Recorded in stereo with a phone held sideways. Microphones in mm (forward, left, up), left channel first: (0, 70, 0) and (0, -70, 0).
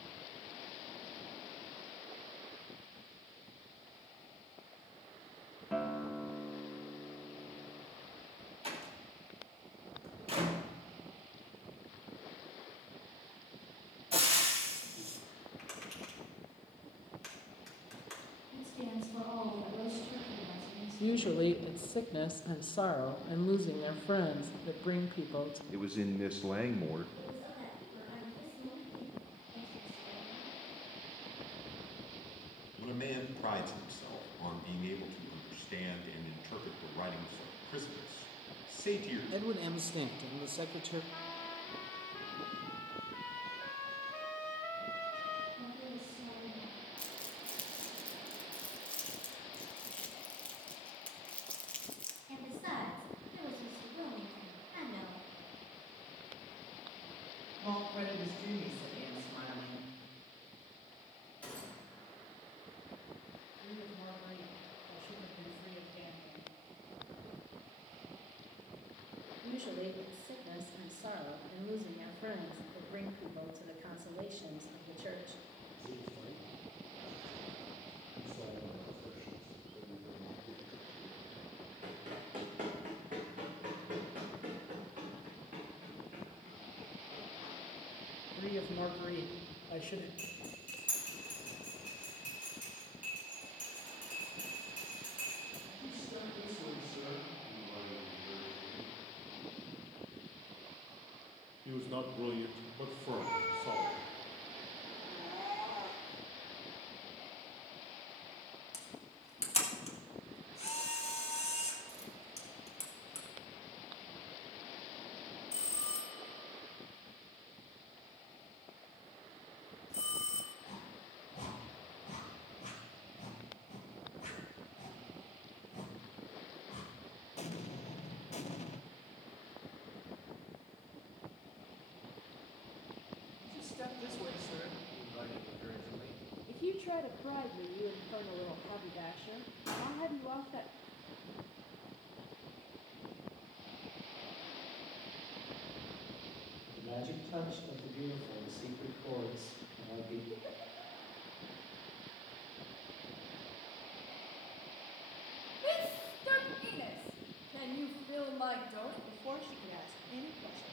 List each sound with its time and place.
5.7 s a guitar: centre (ahead or behind), 0.6 m
8.6 s a door slam: 45° right (ahead or behind), 1.3 m
14.1 s frying: 45° right (ahead or behind), 1.4 m
15.6 s tapping: centre (ahead or behind), 4 m
18.5 s a woman speaking: 60° right (ahead or behind), 6.5 m
21.0 s a woman speaking: 35° left (ahead or behind), 0.7 m
25.7 s a man speaking: 10° right (ahead or behind), 0.6 m
27.1 s a woman speaking: 70° right (ahead or behind), 5 m
32.8 s a man speaking: 80° left, 1.6 m
39.3 s a man speaking: 40° right (ahead or behind), 0.5 m
41.1 s a trumpet: 15° left (ahead or behind), 1.6 m
45.6 s a woman speaking: 50° right (ahead or behind), 4 m
47.0 s crumpling: 10° left (ahead or behind), 0.7 m
52.3 s a woman speaking: 75° right (ahead or behind), 2 m
57.6 s a woman speaking: 60° right (ahead or behind), 5 m
61.4 s a gunshot: 10° left (ahead or behind), 3 m
63.6 s a man speaking: 65° left (ahead or behind), 3 m
69.4 s a woman speaking: 65° right (ahead or behind), 1.6 m
75.8 s a man speaking: 20° right (ahead or behind), 3.5 m
81.8 s running footsteps: 60° right (ahead or behind), 4.5 m; by 87.5 s 75° right (ahead or behind), 6.5 m
88.4 s a man speaking: 85° left, 1.2 m
90.2 s cutlery clinking: 80° right, 6.5 m
95.7 s a man speaking: 80° right, 6 m
101.7 s a man speaking: 40° right (ahead or behind), 1.8 m
103.1 s a cat meowing: 55° right (ahead or behind), 4.5 m
108.7 s a camera shutter: 50° left (ahead or behind), 1.7 m
115.5 s a bell: 50° left (ahead or behind), 1.2 m
120.7 s a whoosh: 60° left (ahead or behind), 2.5 m
127.4 s an explosion: 55° left (ahead or behind), 0.5 m
133.4 s a man speaking: 5° left (ahead or behind), 3 m
136.5 s a woman speaking: 50° left (ahead or behind), 0.5 m
139.7 s a gunshot: 25° left (ahead or behind), 2.5 m
146.7 s a man speaking: 70° right (ahead or behind), 6 m
150.3 s a giggle: 25° left (ahead or behind), 3.5 m
155.6 s a shout: 35° left (ahead or behind), 2.5 m
159.1 s a woman speaking: 60° right (ahead or behind), 1.1 m